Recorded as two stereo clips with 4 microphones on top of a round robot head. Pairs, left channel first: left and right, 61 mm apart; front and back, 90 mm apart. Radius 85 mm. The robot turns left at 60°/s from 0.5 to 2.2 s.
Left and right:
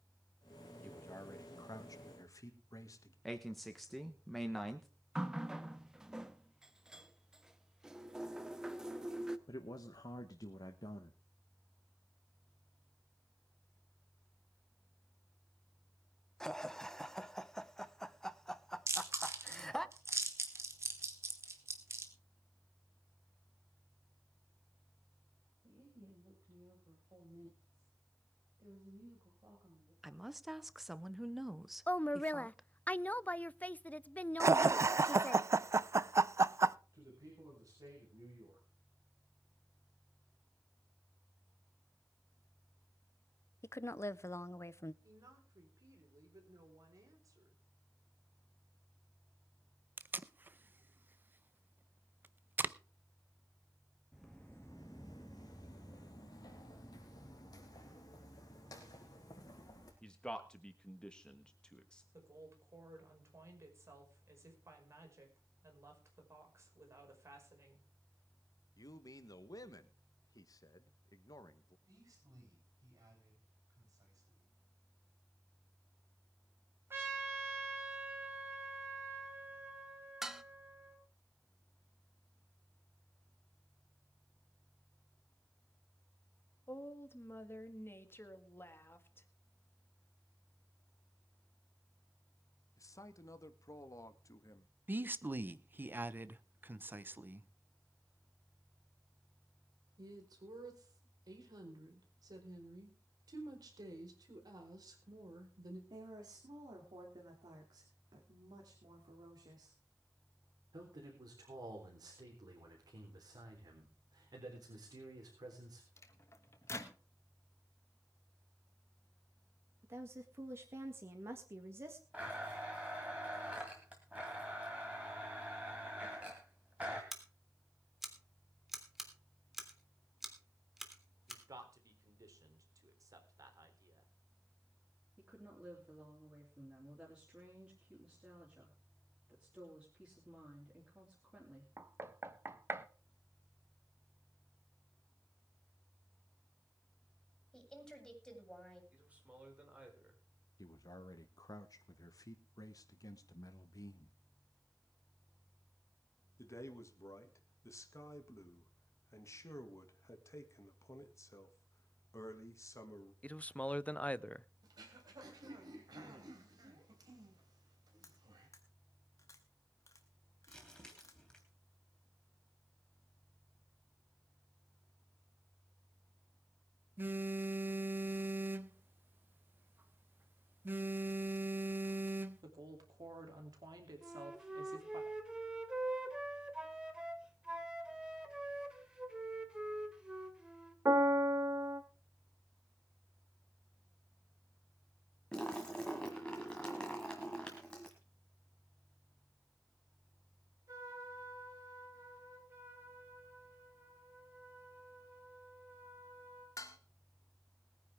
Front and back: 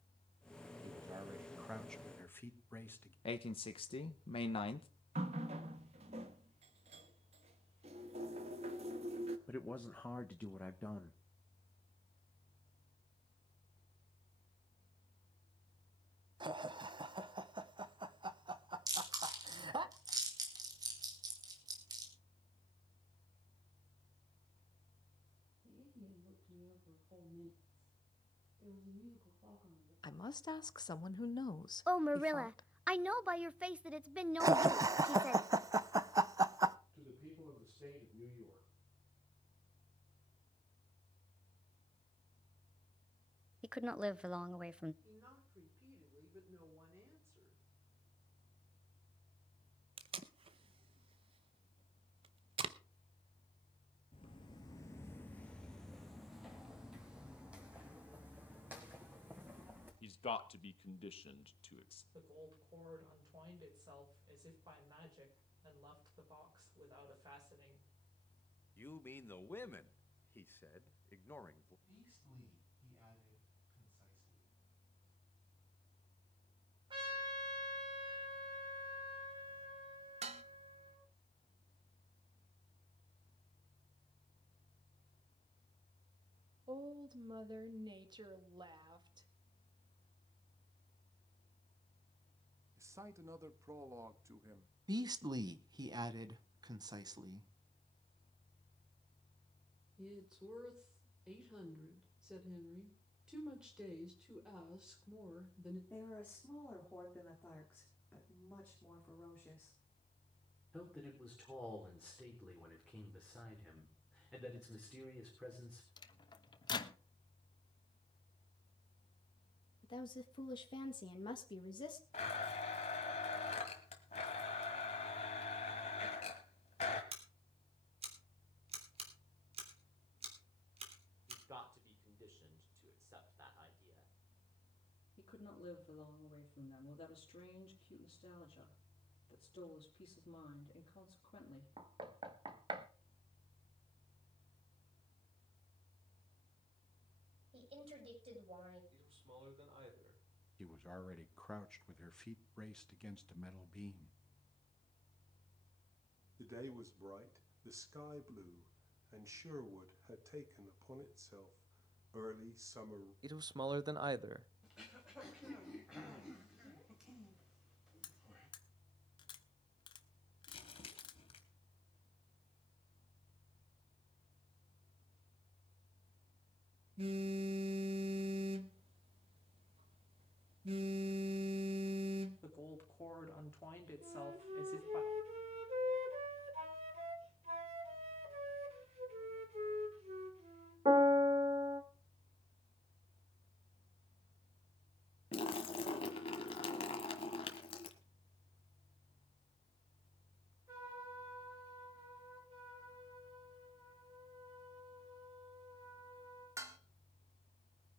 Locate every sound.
0.8 s a man speaking: 145° left, 1.9 m; by 3.1 s 65° left, 1.9 m
3.2 s a man speaking: 5° left, 1.1 m
5.2 s a running tap: 170° right, 0.9 m
9.5 s a man speaking: 75° left, 0.9 m
16.4 s laughter: 170° left, 1.1 m
18.9 s chewing: 130° right, 2.5 m
25.6 s a woman speaking: 135° right, 5.5 m
30.0 s a woman speaking: 5° right, 0.8 m
31.9 s a woman speaking: 115° left, 0.5 m
34.4 s laughter: 130° right, 0.6 m
36.9 s a man speaking: 115° right, 6 m
43.6 s a woman speaking: 105° left, 0.7 m
45.0 s a woman speaking: 115° right, 4.5 m
50.0 s tape being pulled: 150° right, 0.7 m
54.1 s footsteps: 5° right, 1.4 m; by 59.9 s 110° left, 5 m
60.0 s a man speaking: 10° left, 1.3 m
62.1 s a woman speaking: 130° right, 5.5 m
68.8 s a man speaking: 65° left, 1.2 m
71.9 s a man speaking: 110° right, 7.5 m
76.9 s a trumpet: 140° right, 6 m
80.2 s dishes clattering: 170° right, 0.8 m
86.7 s a woman speaking: 140° left, 2 m
92.8 s a man speaking: 120° left, 1.5 m
94.9 s a man speaking: 145° right, 1.1 m
100.0 s a woman speaking: 95° right, 4.5 m
105.9 s a woman speaking: 80° right, 2.5 m
110.7 s a man speaking: 95° right, 4 m
116.0 s a microwave: 40° left, 1.2 m
119.8 s a woman speaking: 35° right, 1.9 m
122.1 s a blender: 10° right, 1.7 m
127.1 s scissors: 175° right, 3 m
131.3 s a man speaking: 115° right, 3 m
135.2 s a woman speaking: 15° right, 3 m
141.8 s knocking: 140° right, 1.1 m
147.5 s a woman speaking: 170° left, 7 m
148.9 s a man speaking: 155° right, 6 m
150.6 s a man speaking: 85° left, 1.0 m
156.4 s a man speaking: 125° left, 2 m
163.2 s a man speaking: 155° left, 0.6 m
164.6 s throat clearing: 95° right, 3.5 m
168.0 s cutlery clinking: 35° left, 0.8 m
170.5 s crumpling: 10° left, 3 m
177.0 s a phone buzzing: 145° right, 0.6 m
182.4 s a woman speaking: 65° right, 3 m
184.0 s a flute: 165° right, 2 m
190.8 s a piano: 135° right, 1.8 m
195.3 s a splash: 10° left, 1.5 m
200.7 s a trumpet: 120° right, 8.5 m
202.5 s a trumpet: 145° right, 5.5 m
206.6 s dishes clattering: 120° left, 2.0 m